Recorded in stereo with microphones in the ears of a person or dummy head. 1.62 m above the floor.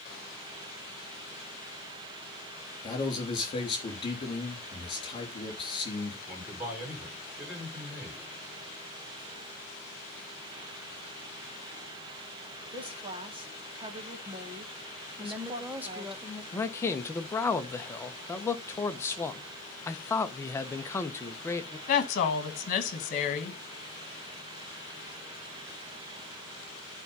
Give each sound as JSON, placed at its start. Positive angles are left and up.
{"t": 2.8, "sound": "a man speaking", "side_deg": 30, "distance_m": 3.5}
{"t": 6.3, "sound": "a man speaking", "side_deg": -10, "distance_m": 5.5}
{"t": 12.7, "sound": "a woman speaking", "side_deg": -25, "distance_m": 1.6}
{"t": 15.2, "sound": "a woman speaking", "side_deg": -10, "distance_m": 1.1}
{"t": 16.5, "sound": "a man speaking", "side_deg": 15, "distance_m": 0.9}
{"t": 21.9, "sound": "a woman speaking", "side_deg": 45, "distance_m": 1.7}